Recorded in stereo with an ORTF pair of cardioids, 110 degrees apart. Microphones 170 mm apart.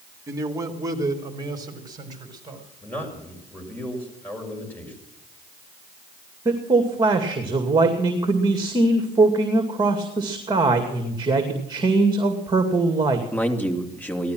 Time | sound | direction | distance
0.3 | a man speaking | 20° right | 2.5 m
2.8 | a man speaking | 10° left | 6 m
6.5 | a man speaking | 25° right | 2.5 m
13.3 | a man speaking | 10° left | 2.5 m